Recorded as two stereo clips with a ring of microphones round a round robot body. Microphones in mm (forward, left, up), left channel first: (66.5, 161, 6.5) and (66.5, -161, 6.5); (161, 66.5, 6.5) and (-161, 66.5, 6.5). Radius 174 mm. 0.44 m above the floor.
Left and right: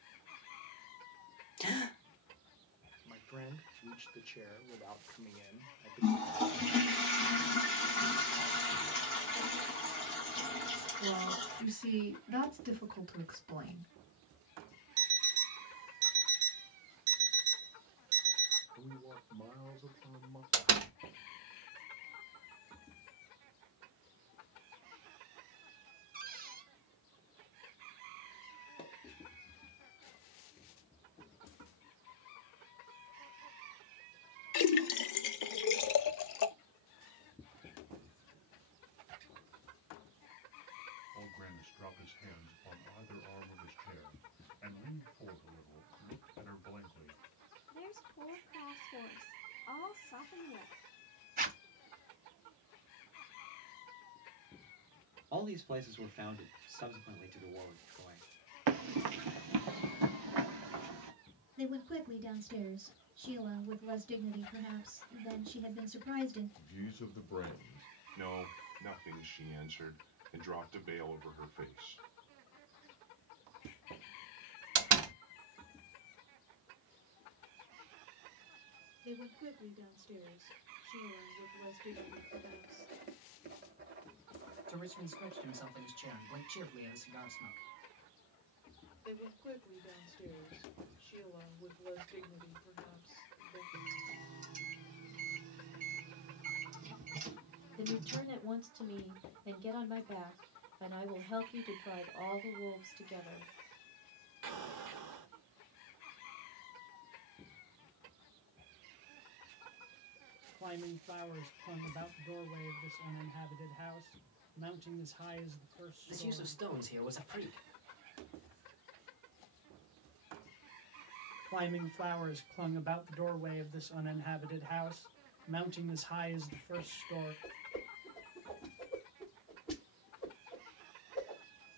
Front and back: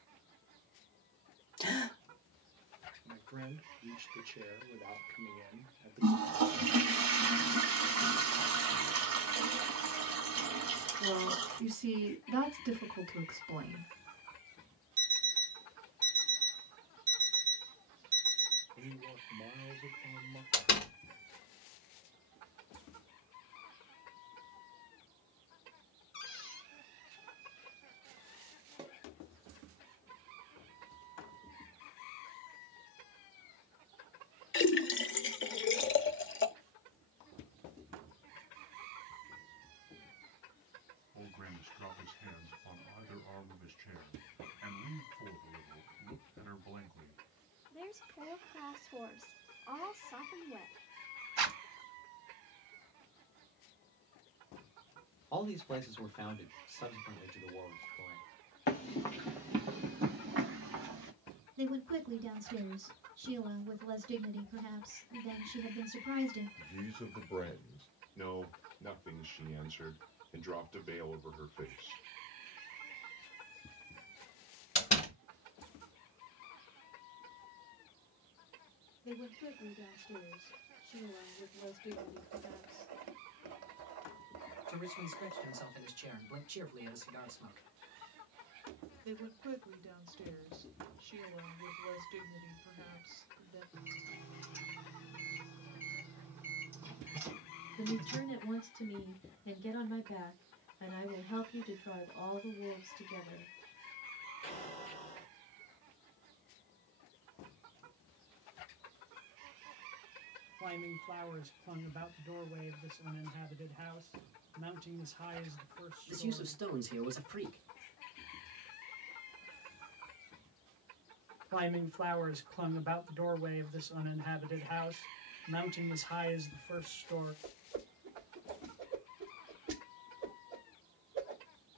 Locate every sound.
1.6 s a gasp: 50° left, 1.0 m
3.0 s a man speaking: 175° left, 0.7 m
6.0 s a toilet flushing: 155° left, 1.5 m
11.0 s a woman speaking: 145° right, 1.8 m
15.0 s an alarm clock: 110° right, 0.7 m
18.8 s a man speaking: 155° right, 0.7 m
20.5 s a door slam: 55° right, 1.1 m
26.1 s a cupboard door: 40° right, 0.7 m
28.8 s a pop: 130° left, 0.7 m
34.5 s a splash: 55° left, 0.6 m
41.1 s a man speaking: 170° left, 1.7 m
47.7 s a woman speaking: 90° left, 1.0 m
51.4 s a zipper: 155° right, 1.3 m
55.3 s a man speaking: 70° right, 1.1 m
58.7 s running footsteps: 55° right, 0.6 m; by 61.1 s 130° right, 1.4 m
61.6 s a woman speaking: 150° right, 1.7 m
66.6 s a man speaking: 65° left, 1.1 m
68.2 s a man speaking: 90° right, 1.1 m
74.8 s a door slam: 70° right, 1.2 m
79.0 s a woman speaking: 30° right, 1.4 m
82.0 s writing: 155° right, 1.2 m
84.7 s a man speaking: 160° right, 1.7 m
89.0 s a woman speaking: 175° left, 1.4 m
93.7 s a microwave: 105° right, 0.7 m
97.8 s a woman speaking: 25° right, 1.2 m
104.4 s an explosion: 70° right, 1.0 m
110.6 s a man speaking: 140° right, 0.9 m
116.1 s a man speaking: 135° right, 1.4 m
121.5 s a man speaking: 145° right, 1.2 m
127.4 s a whoosh: straight behind, 1.5 m